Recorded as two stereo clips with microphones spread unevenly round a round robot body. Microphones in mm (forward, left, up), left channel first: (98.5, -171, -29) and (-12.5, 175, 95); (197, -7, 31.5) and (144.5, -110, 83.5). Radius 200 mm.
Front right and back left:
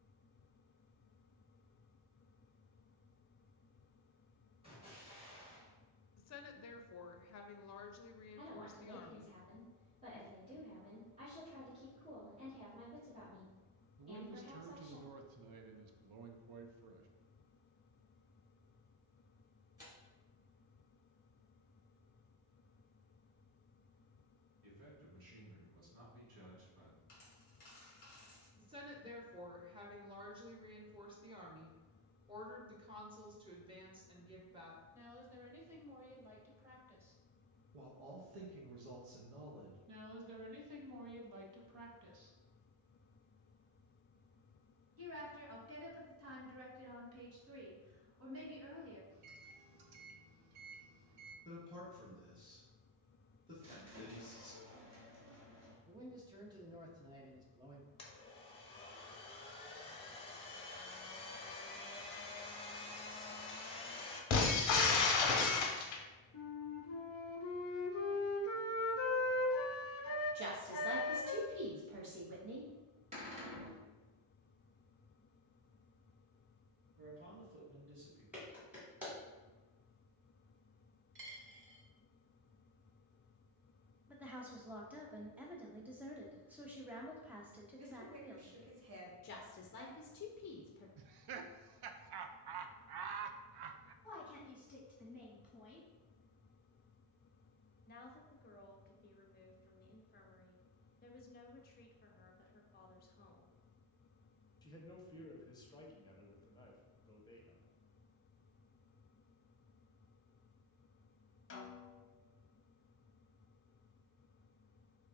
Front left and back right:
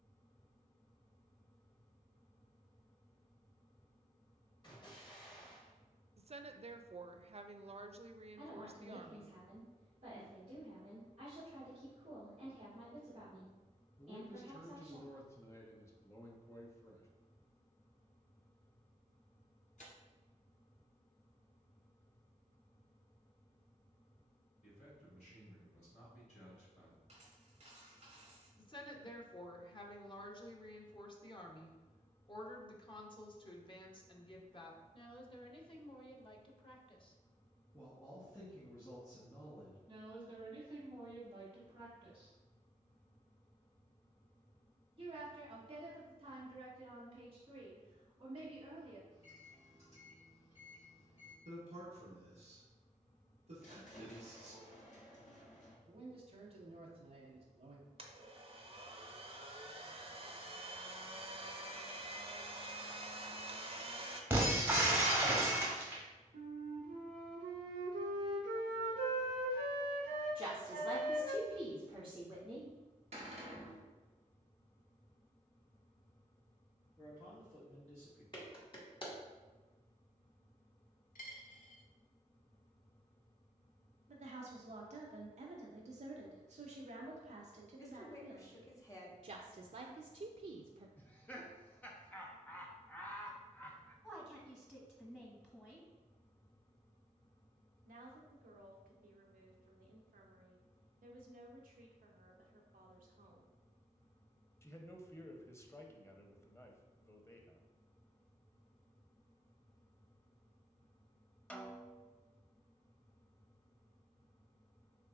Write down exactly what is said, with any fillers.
The Senate, therefore, having largely I don't want reinforced to the make things army, happen, but if they do happen, I shall try to keep cool and have my wits about me. The And wind has perhaps turned I to the shall. north tonight and is blowing quite fresh. The effect of machinery must not be judged by the Senate, therefore, having largely reinforced the army, ordered the consuls to advance and give battle. Now, is there anything more you'd like to practice? While all thinking results in knowledge, Now, is there anything more you'd like to practice? Hereafter, I'll get up at the time directed on page three, or maybe earlier. but apart from this, the fact is, The wind has turned to the north tonight and is blowing. Just as life is two peas, Percy Whitney. whereupon the footman disappeared. But the house was locked up and evidently deserted, so she rambled past it to the Mister back Whitnell field. shook his head. Just as life is two peas, per- Why can't you stick to the main point? Now that the girl could be removed from the infirmary, there was no retreat for her but her father's home. She had no fear of his striking at her with the knife, though they had.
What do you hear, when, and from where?
4.6 s an explosion: 25° left, 1.7 m
6.2 s a woman speaking: 60° right, 0.6 m
8.4 s a woman speaking: 170° right, 2 m
14.0 s a man speaking: 70° left, 0.6 m
19.8 s tearing paper: 40° left, 1.3 m
24.6 s a man speaking: 75° left, 2 m
27.1 s a dropped coin: 145° right, 1.8 m
28.6 s a woman speaking: 25° left, 1.1 m
34.9 s a woman speaking: 20° left, 1.2 m
37.7 s a man speaking: 120° left, 0.8 m
39.9 s a woman speaking: 155° left, 0.9 m
45.0 s a woman speaking: 170° left, 1.2 m
49.1 s a microwave: 110° left, 0.8 m
51.5 s a man speaking: 165° right, 1.1 m
53.6 s a squeak: 60° left, 1.3 m
55.9 s a man speaking: 155° right, 0.6 m
58.0 s a blender: 70° right, 0.8 m
64.3 s breaking glass: 90° right, 0.8 m
66.3 s a flute: 120° right, 0.5 m
70.3 s a woman speaking: 145° left, 1.5 m
73.1 s a cupboard door: 165° right, 1.1 m
77.0 s a man speaking: 90° left, 2 m
78.3 s a clap: 20° left, 1.9 m
81.2 s a dropped coin: 60° left, 0.8 m
84.1 s a woman speaking: 145° right, 0.6 m
87.8 s a woman speaking: 50° left, 1.3 m
89.2 s a woman speaking: 75° right, 0.6 m
91.0 s laughter: 90° left, 0.5 m
94.0 s a woman speaking: 10° left, 1.4 m
97.8 s a woman speaking: 125° right, 0.6 m
104.6 s a man speaking: straight ahead, 1.0 m
111.5 s a snare drum: 15° right, 0.8 m